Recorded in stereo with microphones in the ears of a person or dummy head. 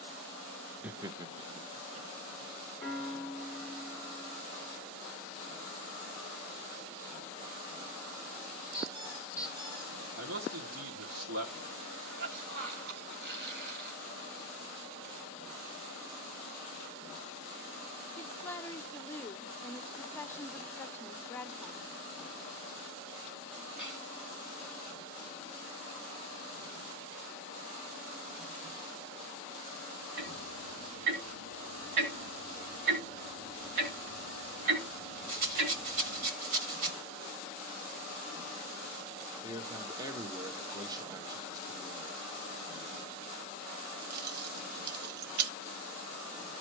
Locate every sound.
0.8 s laughter: 5° right (ahead or behind), 0.7 m; by 2.7 s 55° right (ahead or behind), 1.3 m
2.8 s a piano: 5° left (ahead or behind), 5 m
8.7 s a squeak: 10° left (ahead or behind), 6 m
10.2 s a man speaking: 70° right (ahead or behind), 2.5 m
11.8 s a cough: 60° right (ahead or behind), 2 m
18.2 s a woman speaking: 10° left (ahead or behind), 0.7 m
23.8 s dishes clattering: 10° right (ahead or behind), 9.5 m
30.2 s ticking: 60° right (ahead or behind), 2.5 m
35.3 s a rattle: 45° right (ahead or behind), 1.5 m
39.4 s a man speaking: 15° right (ahead or behind), 0.9 m
44.1 s keys jangling: 60° right (ahead or behind), 0.7 m